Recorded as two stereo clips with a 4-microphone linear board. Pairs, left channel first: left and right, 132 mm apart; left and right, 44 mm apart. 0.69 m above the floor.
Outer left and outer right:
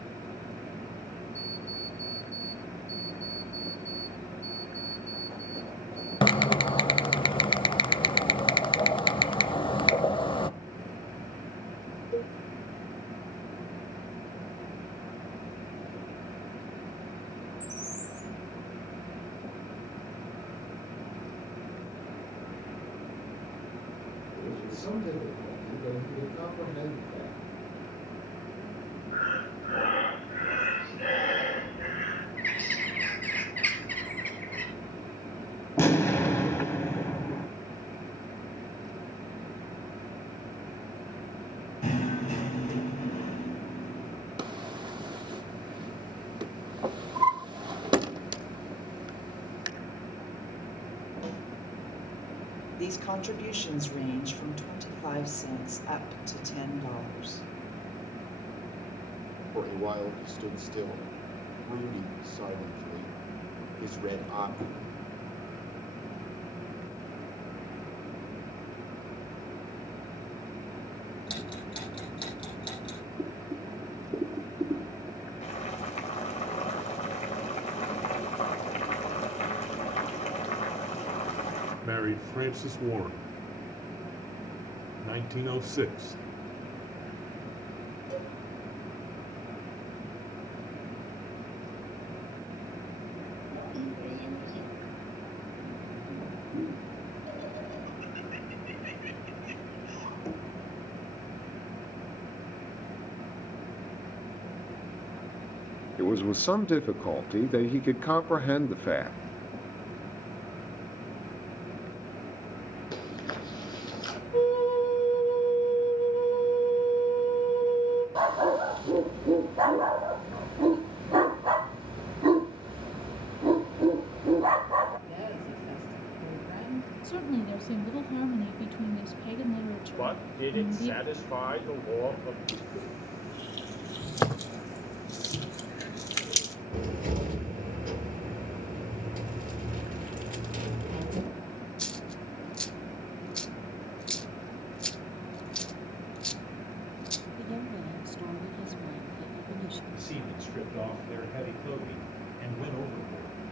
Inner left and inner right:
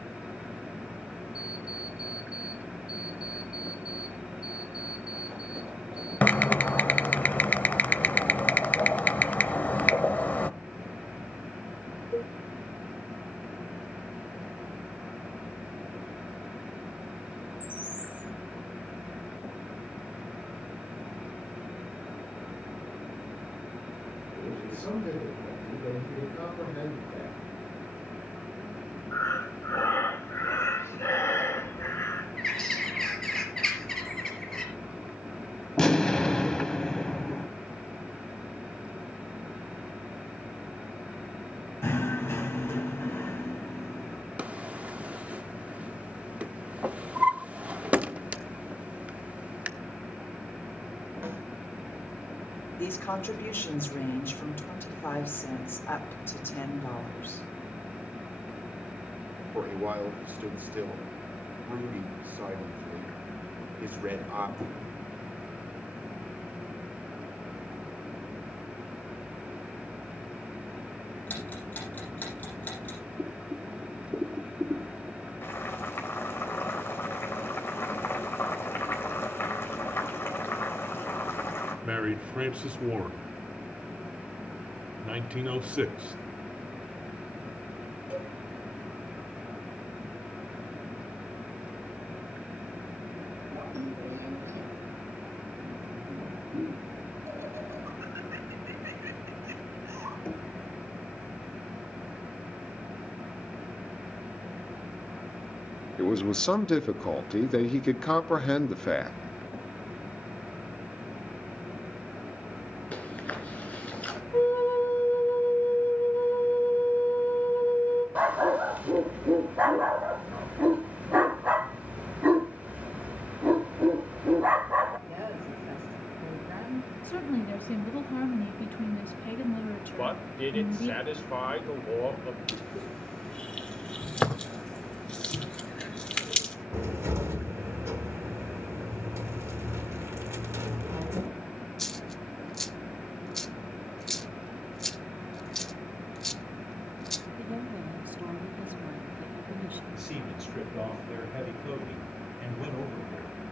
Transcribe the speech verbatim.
Some difficulty, but if you can comprehend that. These contributions range from twenty-five cents up to ten dollars. For a while he stood still, brooding silently, his red eye. Married Frances Warren, nineteen oh six. It was with some difficulty that he could comprehend the fact. Certainly there seemed little harmony between this pagan literature. But did it the... satisfy the law of... The seamen stripped off their heavy clothing and went overboard.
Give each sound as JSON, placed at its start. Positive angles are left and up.
{"t": 1.3, "sound": "an alarm clock", "side_deg": -20, "distance_m": 9.5}
{"t": 6.2, "sound": "typing on a keyboard", "side_deg": 40, "distance_m": 0.5}
{"t": 12.1, "sound": "a cowbell", "side_deg": 60, "distance_m": 2.5}
{"t": 17.6, "sound": "a bird", "side_deg": -30, "distance_m": 6.0}
{"t": 24.4, "sound": "a man speaking", "side_deg": 35, "distance_m": 10.0}
{"t": 29.1, "sound": "breathing", "side_deg": 80, "distance_m": 2.0}
{"t": 32.4, "sound": "a bird", "side_deg": 10, "distance_m": 4.0}
{"t": 35.8, "sound": "an explosion", "side_deg": 20, "distance_m": 1.7}
{"t": 41.8, "sound": "knocking", "side_deg": 70, "distance_m": 3.0}
{"t": 44.4, "sound": "a drawer", "side_deg": -35, "distance_m": 0.9}
{"t": 51.2, "sound": "a snare drum", "side_deg": -60, "distance_m": 2.5}
{"t": 52.8, "sound": "a woman speaking", "side_deg": 55, "distance_m": 2.5}
{"t": 59.5, "sound": "a man speaking", "side_deg": -40, "distance_m": 2.5}
{"t": 64.6, "sound": "a squeak", "side_deg": -15, "distance_m": 7.5}
{"t": 71.3, "sound": "ticking", "side_deg": 40, "distance_m": 7.5}
{"t": 73.2, "sound": "boiling", "side_deg": -30, "distance_m": 1.5}
{"t": 75.4, "sound": "boiling", "side_deg": 55, "distance_m": 4.0}
{"t": 81.8, "sound": "a man speaking", "side_deg": -25, "distance_m": 1.2}
{"t": 88.1, "sound": "a cowbell", "side_deg": -30, "distance_m": 5.0}
{"t": 93.5, "sound": "laughter", "side_deg": -70, "distance_m": 5.5}
{"t": 100.2, "sound": "knocking", "side_deg": 25, "distance_m": 1.7}
{"t": 106.0, "sound": "a man speaking", "side_deg": 15, "distance_m": 0.7}
{"t": 112.9, "sound": "chewing", "side_deg": 30, "distance_m": 4.0}
{"t": 114.3, "sound": "a flute", "side_deg": 55, "distance_m": 1.6}
{"t": 118.2, "sound": "a dog barking", "side_deg": -35, "distance_m": 0.7}
{"t": 125.1, "sound": "a woman speaking", "side_deg": -75, "distance_m": 3.0}
{"t": 127.0, "sound": "a woman speaking", "side_deg": 40, "distance_m": 1.4}
{"t": 130.0, "sound": "a man speaking", "side_deg": 25, "distance_m": 2.5}
{"t": 132.5, "sound": "crushing", "side_deg": 25, "distance_m": 2.0}
{"t": 136.7, "sound": "a cupboard door", "side_deg": -75, "distance_m": 1.5}
{"t": 141.8, "sound": "a dropped coin", "side_deg": 5, "distance_m": 0.6}
{"t": 147.4, "sound": "a woman speaking", "side_deg": -40, "distance_m": 1.1}
{"t": 149.9, "sound": "a man speaking", "side_deg": -10, "distance_m": 9.0}